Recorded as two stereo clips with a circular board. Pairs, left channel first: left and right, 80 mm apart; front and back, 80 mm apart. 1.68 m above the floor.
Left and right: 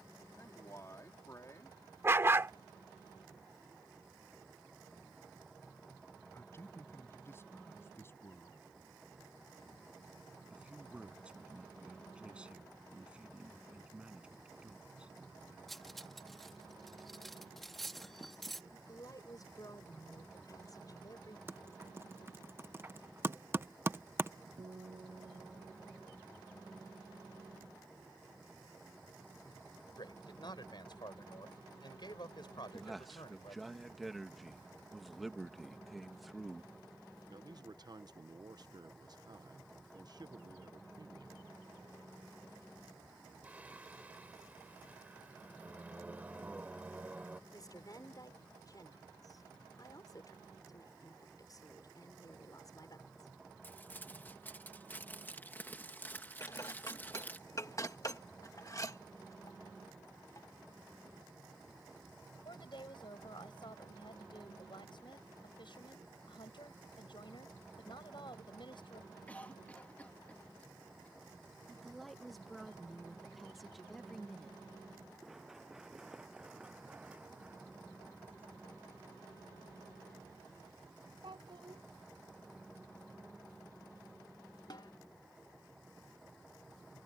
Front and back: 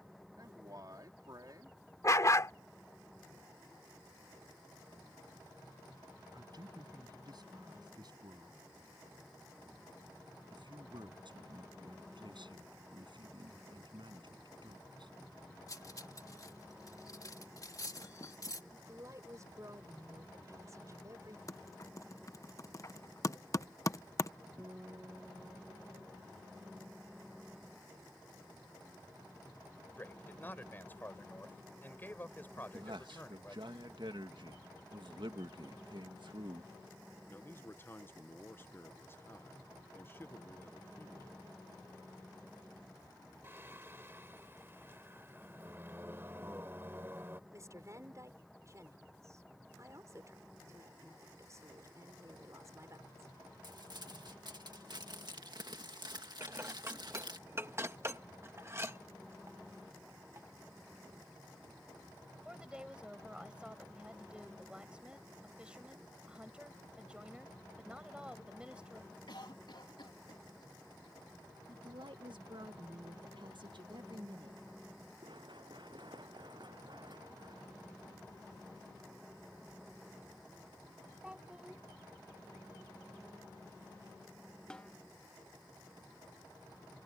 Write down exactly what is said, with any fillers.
And wide, brave. I don't know how to describe this world. A few words would not place you in a feeling of management doors. The light was broadening with the passage of every Gray did not advance farther north and gave up his project of returning. The giant energy of liberty came through. Now these were times when the war spirit was high and chivalry had a cool. Mister Van Dyke Jennings. I also tried to make an effective sword and nearly lost my balance. Before the day was over, I saw that we had to do with a blacksmith, a fisherman, a hunter, a joiner, but not at all with a minister of... The light was broadening with the passage of every minute.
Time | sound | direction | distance
0.4 | a man speaking | 140° left | ?
2.0 | a dog barking | 40° right | ?
6.3 | a man speaking | 150° left | ?
10.5 | a man speaking | 165° right | ?
15.7 | cutlery clinking | 5° left | ?
18.7 | a woman speaking | 130° left | ?
21.5 | typing on a keyboard | 35° right | ?
24.6 | a guitar | 120° right | ?
30.0 | a man speaking | 65° left | ?
32.6 | a man speaking | straight behind | ?
37.3 | a man speaking | 60° right | ?
43.4 | singing | 145° right | ?
47.5 | a woman speaking | 130° left | ?
53.6 | crumpling | 155° left | ?
56.4 | dishes clattering | 130° left | ?
62.4 | a woman speaking | 105° left | ?
69.3 | a cough | 20° left | ?
71.7 | a woman speaking | straight behind | ?
75.2 | running footsteps | 175° right | ?
81.2 | a child speaking | 100° right | ?
84.7 | a snare drum | 80° left | ?